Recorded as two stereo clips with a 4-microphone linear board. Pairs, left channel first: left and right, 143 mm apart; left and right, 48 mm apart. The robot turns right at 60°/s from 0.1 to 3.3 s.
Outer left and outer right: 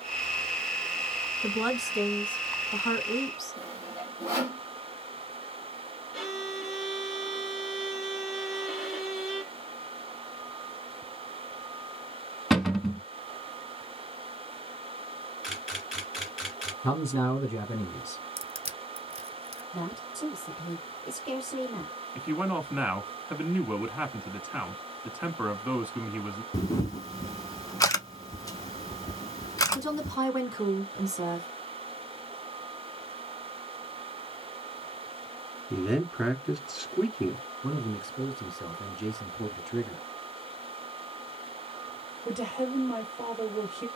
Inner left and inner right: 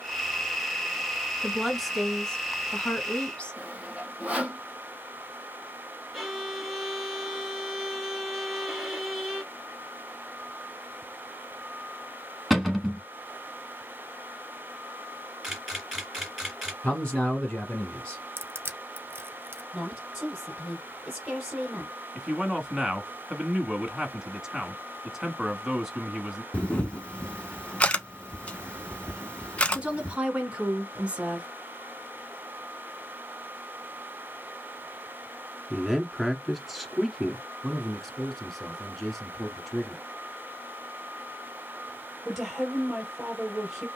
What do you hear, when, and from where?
1.4 s a woman speaking: 10° right (ahead or behind), 1.4 m; by 3.6 s 25° left (ahead or behind), 1.4 m
3.6 s sawing: 25° right (ahead or behind), 2.0 m
6.1 s a violin: centre (ahead or behind), 1.2 m
12.5 s a cupboard door: centre (ahead or behind), 1.0 m
15.4 s a camera shutter: centre (ahead or behind), 2 m
16.8 s a man speaking: 20° left (ahead or behind), 1.2 m
18.4 s crushing: 45° right (ahead or behind), 0.9 m
19.7 s a woman speaking: centre (ahead or behind), 3 m
22.1 s a man speaking: 10° right (ahead or behind), 1.1 m
26.5 s a camera shutter: 25° left (ahead or behind), 0.8 m
29.7 s a woman speaking: 25° right (ahead or behind), 1.3 m
35.7 s a man speaking: 5° right (ahead or behind), 1.5 m
37.6 s a man speaking: 5° left (ahead or behind), 1.4 m
42.2 s a woman speaking: 5° right (ahead or behind), 3 m